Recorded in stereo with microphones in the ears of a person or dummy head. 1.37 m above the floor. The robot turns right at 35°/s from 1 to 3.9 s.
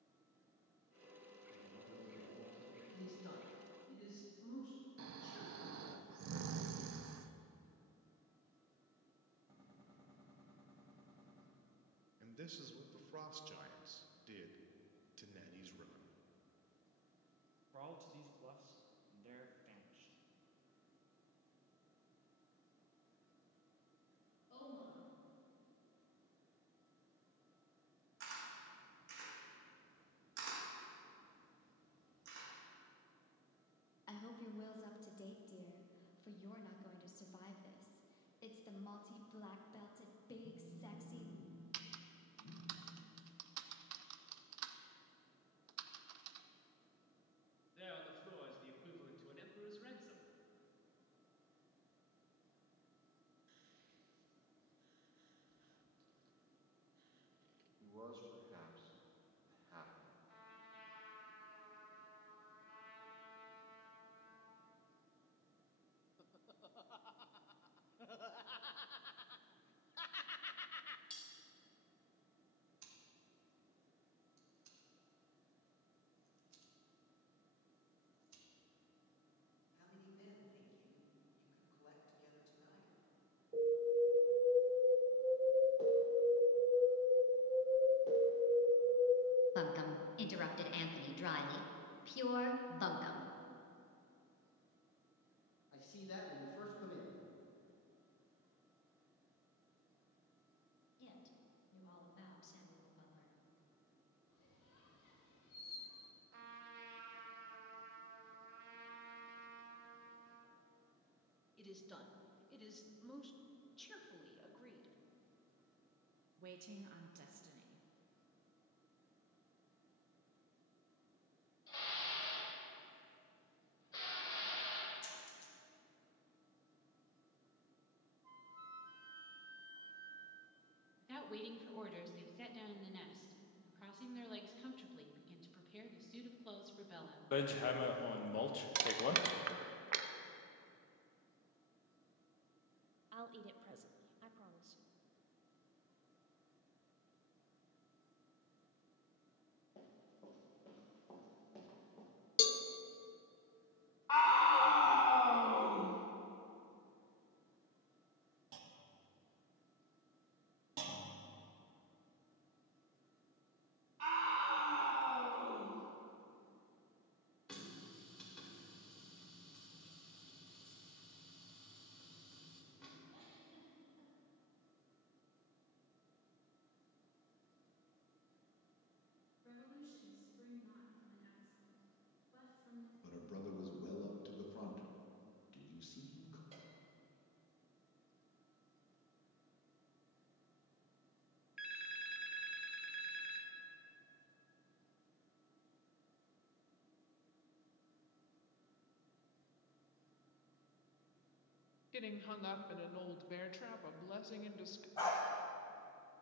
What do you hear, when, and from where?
1.5 s a man speaking: 90° right, 3 m; by 2.8 s 45° right, 3 m
2.9 s a woman speaking: 70° left, 2 m; by 6.0 s 105° left, 2 m
5.0 s snoring: 90° right, 0.6 m
9.5 s a gunshot: 25° right (ahead or behind), 2.5 m
12.2 s a man speaking: 50° right (ahead or behind), 0.9 m
17.7 s a man speaking: 30° right (ahead or behind), 0.8 m
24.5 s a woman speaking: 35° left (ahead or behind), 3.5 m
28.2 s a camera shutter: 50° right (ahead or behind), 2 m
34.1 s a woman speaking: 15° left (ahead or behind), 0.9 m
40.4 s a phone buzzing: 60° left (ahead or behind), 1.3 m
41.7 s typing on a keyboard: 70° right (ahead or behind), 0.5 m
47.8 s a man speaking: centre (ahead or behind), 1.4 m
53.5 s whispering: 55° right (ahead or behind), 0.9 m
57.8 s a man speaking: 10° right (ahead or behind), 1.3 m
60.3 s a trumpet: centre (ahead or behind), 4 m
66.2 s laughter: 10° left (ahead or behind), 0.5 m
71.1 s cutlery clinking: centre (ahead or behind), 2 m
72.8 s scissors: 80° right, 1.9 m
79.7 s a woman speaking: 65° left (ahead or behind), 4 m
83.5 s an alarm: 30° right (ahead or behind), 4 m
89.5 s a woman speaking: 55° left (ahead or behind), 0.9 m
95.7 s a man speaking: 75° left (ahead or behind), 1.3 m
101.0 s a woman speaking: 55° left (ahead or behind), 1.8 m
104.3 s a squeak: 65° left (ahead or behind), 2 m
106.3 s a trumpet: 60° right (ahead or behind), 1.0 m
111.6 s a woman speaking: centre (ahead or behind), 1.3 m
116.4 s a woman speaking: 45° right (ahead or behind), 0.5 m
121.7 s dishes clattering: 20° left (ahead or behind), 3.5 m
125.0 s a dropped coin: 35° left (ahead or behind), 2.5 m
128.2 s a flute: 20° right (ahead or behind), 4 m
131.0 s a woman speaking: 5° right (ahead or behind), 1.5 m
137.3 s hammering: 40° left (ahead or behind), 0.8 m
138.8 s crushing: 40° right (ahead or behind), 0.6 m
143.1 s a woman speaking: 35° right (ahead or behind), 0.6 m
149.8 s running footsteps: 30° left (ahead or behind), 3 m; by 152.1 s 5° right (ahead or behind), 3.5 m
152.4 s a cowbell: 40° left (ahead or behind), 0.6 m
154.1 s a scream: 25° left (ahead or behind), 1.0 m
158.5 s a clunk: 70° right (ahead or behind), 0.9 m
160.8 s a clunk: 50° right (ahead or behind), 1.3 m
164.0 s a scream: 35° right (ahead or behind), 3 m
167.5 s a running tap: centre (ahead or behind), 3 m
173.1 s a giggle: 30° right (ahead or behind), 2.5 m
179.4 s a woman speaking: 15° left (ahead or behind), 3.5 m
183.0 s a man speaking: 55° left (ahead or behind), 1.4 m
186.5 s a piano: 40° right (ahead or behind), 1.4 m
191.6 s a phone ringing: 10° right (ahead or behind), 1.0 m
201.9 s a woman speaking: 45° left (ahead or behind), 0.7 m
205.0 s a dog barking: 15° left (ahead or behind), 2 m